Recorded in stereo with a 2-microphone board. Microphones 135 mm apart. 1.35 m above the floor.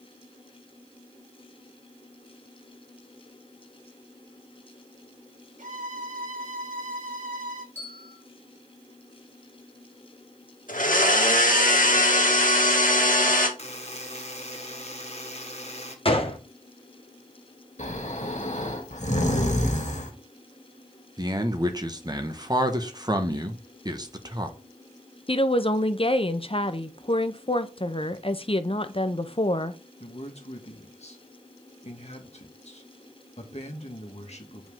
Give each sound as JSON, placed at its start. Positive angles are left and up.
{"t": 5.6, "sound": "a violin", "side_deg": -70, "distance_m": 2.0}
{"t": 7.8, "sound": "a bell", "side_deg": 15, "distance_m": 4.5}
{"t": 10.7, "sound": "a blender", "side_deg": 75, "distance_m": 2.0}
{"t": 13.6, "sound": "a buzzer", "side_deg": 50, "distance_m": 1.7}
{"t": 16.1, "sound": "a gunshot", "side_deg": 45, "distance_m": 1.3}
{"t": 17.8, "sound": "snoring", "side_deg": 60, "distance_m": 2.0}
{"t": 21.2, "sound": "a man speaking", "side_deg": -30, "distance_m": 1.4}
{"t": 25.3, "sound": "a woman speaking", "side_deg": 40, "distance_m": 0.8}
{"t": 30.0, "sound": "a man speaking", "side_deg": 50, "distance_m": 2.0}